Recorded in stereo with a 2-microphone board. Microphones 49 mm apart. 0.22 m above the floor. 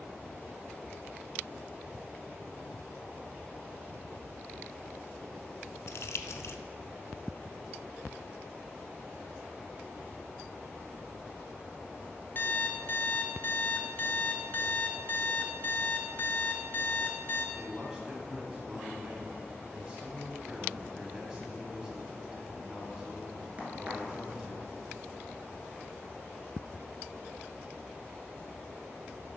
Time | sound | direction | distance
5.9 | crumpling | 75° left (ahead or behind) | 0.5 m
12.3 | an alarm clock | 40° left (ahead or behind) | 1.0 m
17.6 | a man speaking | 15° right (ahead or behind) | 1.1 m
23.6 | a crack | 30° right (ahead or behind) | 2.0 m